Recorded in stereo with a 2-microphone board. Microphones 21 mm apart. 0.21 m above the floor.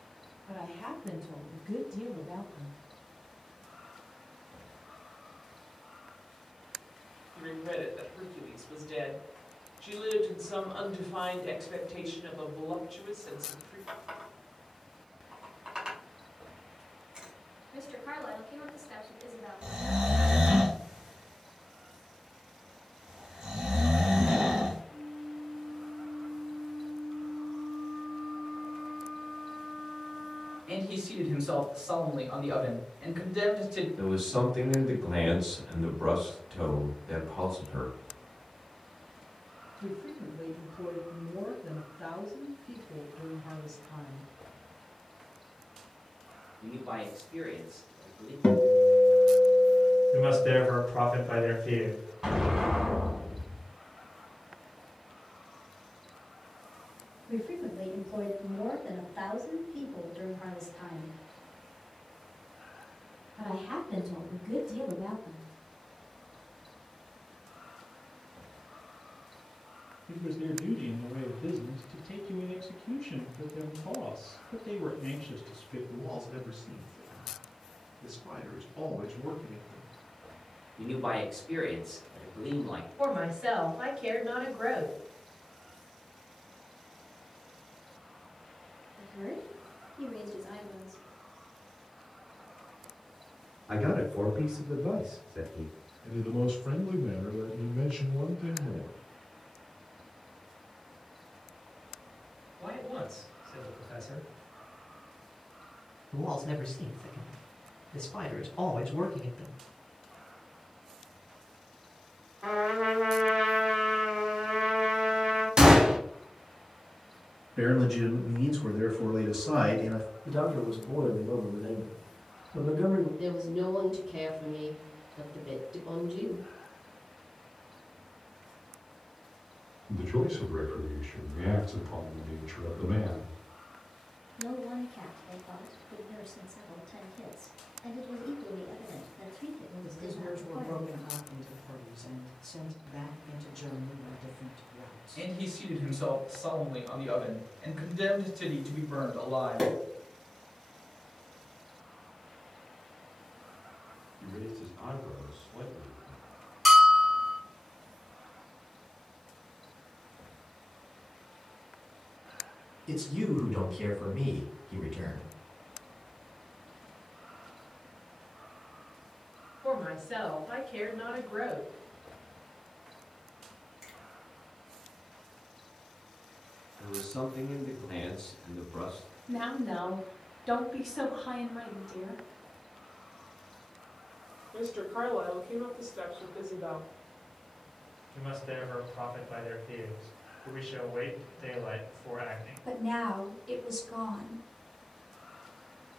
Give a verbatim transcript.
but I have been told a good deal about them. He regretted that Hercules was dead. She lived in some undefined expectation of a voluptuous and supreme. Mister Carlyle came up the steps with Isabel. And he seated himself solemnly on the oven, and condemned to... There was something in the glance and the brusque tone that puzzled her. He frequently employed more than a thousand people during harvest time. We knew by experience, I believe. We must therefore profit by their fear. We frequently employed more than a thousand people during harvest time. But I have been told a good deal about them. It was their duty in the way of business to take you in execution for their boss, but they were anxious to strip the walls of every scene for them. The spider is always working at them. We knew by experience that it gleamed like... For myself, I cared not a groat. A hurt? He raised his eyebrows. I got it for a piece of advice, said he. And in the most friendly manner, let me mention one thing more. Why at once? Said the professor. The walls never seem thick enough. The spider is always working at them. Bare and legitimate means were therefore laid aside, and a... The doctor was boiling over with anger. But Montgomery... There was no one to care for me, but the bit depend you. The choice of recreation reacts upon the nature of the man. No one cat, they thought, could nurse in several ten hits, and it was equally evident that three hits his nerves were broken up into parties and sent back into Germany by different routes. And he seated himself solemnly on the oven, and condemned Titty to be burned alive. He raised his eyebrows slightly. It's you who don't care for me, he returned. For myself, I cared not a groat. There was something in the glance and the brusque. Now, now, don't be so high and mighty, dear. Mister Carlyle came up the steps with Isabel. You must therefore profit by their fears, for we shall wait daylight before acting. But now it was gone.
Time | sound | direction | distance
0.5 | a woman speaking | 20° left (ahead or behind) | 1.1 m
7.4 | a woman speaking | 5° right (ahead or behind) | 1.0 m
13.9 | a running tap | 40° right (ahead or behind) | 1.0 m
17.7 | a woman speaking | centre (ahead or behind) | 1.6 m
19.6 | snoring | 60° right (ahead or behind) | 1.0 m
24.9 | a flute | 55° right (ahead or behind) | 1.0 m
30.7 | a man speaking | 45° right (ahead or behind) | 2.0 m
34.0 | a man speaking | 25° right (ahead or behind) | 1.4 m
39.8 | a woman speaking | 10° left (ahead or behind) | 1.4 m
46.6 | a man speaking | 25° right (ahead or behind) | 1.6 m
48.4 | a guitar | 50° left (ahead or behind) | 0.6 m
50.1 | a man speaking | 15° left (ahead or behind) | 1.6 m
52.2 | an explosion | 25° right (ahead or behind) | 1.0 m
57.3 | a woman speaking | 15° left (ahead or behind) | 1.6 m
63.4 | a woman speaking | 20° right (ahead or behind) | 1.1 m
70.1 | a man speaking | 30° left (ahead or behind) | 1.5 m
75.9 | a man speaking | 10° right (ahead or behind) | 1.3 m
80.8 | a man speaking | centre (ahead or behind) | 1.1 m
83.0 | a woman speaking | 45° right (ahead or behind) | 1.6 m
89.0 | a woman speaking | 5° right (ahead or behind) | 1.3 m
93.7 | a man speaking | 30° right (ahead or behind) | 1.8 m
96.0 | a man speaking | 35° right (ahead or behind) | 1.7 m
102.6 | a man speaking | 5° left (ahead or behind) | 1.7 m
106.1 | a man speaking | 40° left (ahead or behind) | 1.2 m
112.4 | a trumpet | 45° right (ahead or behind) | 1.5 m
115.6 | a gunshot | 40° right (ahead or behind) | 0.5 m
117.6 | a man speaking | 5° right (ahead or behind) | 1.3 m
120.2 | a man speaking | 10° left (ahead or behind) | 1.2 m
123.2 | a woman speaking | 15° right (ahead or behind) | 1.4 m
129.9 | a man speaking | 15° right (ahead or behind) | 1.7 m
134.4 | a woman speaking | 25° left (ahead or behind) | 1.3 m
139.8 | a man speaking | 15° left (ahead or behind) | 1.0 m
145.2 | a man speaking | 10° right (ahead or behind) | 1.7 m
149.6 | a pop | centre (ahead or behind) | 1.1 m
154.2 | a man speaking | 20° right (ahead or behind) | 1.1 m
156.7 | a bell | 10° right (ahead or behind) | 0.9 m
162.9 | a man speaking | 5° right (ahead or behind) | 2.0 m
169.6 | a woman speaking | 15° right (ahead or behind) | 1.8 m
173.8 | a finger snap | 15° right (ahead or behind) | 1.3 m
176.8 | a man speaking | 30° left (ahead or behind) | 1.1 m
179.3 | a woman speaking | centre (ahead or behind) | 1.0 m
184.5 | a woman speaking | 50° right (ahead or behind) | 1.5 m
188.1 | a man speaking | 5° left (ahead or behind) | 1.1 m
192.7 | a woman speaking | 25° right (ahead or behind) | 1.1 m